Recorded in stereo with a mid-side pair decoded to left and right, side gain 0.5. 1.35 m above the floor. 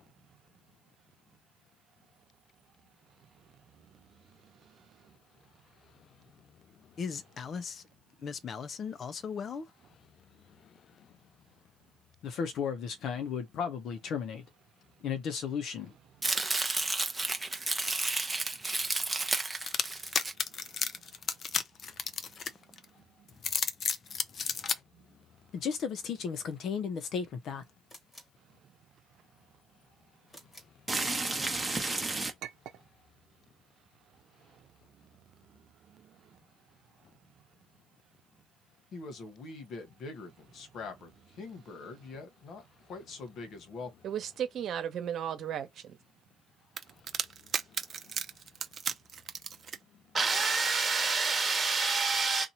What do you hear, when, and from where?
7.0 s a man speaking: 45° left, 0.7 m
12.2 s a man speaking: 65° left, 0.8 m
16.2 s chopping: 10° right, 0.7 m
19.3 s a crack: 45° left, 0.5 m
25.5 s a woman speaking: 60° left, 0.9 m
27.9 s a camera shutter: 20° left, 1.7 m
30.9 s boiling: 10° right, 1.0 m
32.4 s a clink: 70° right, 0.7 m
38.9 s a man speaking: 60° left, 1.2 m
44.0 s a woman speaking: 55° right, 1.1 m
46.8 s a crack: 40° right, 0.6 m
50.1 s a drill: 20° right, 1.3 m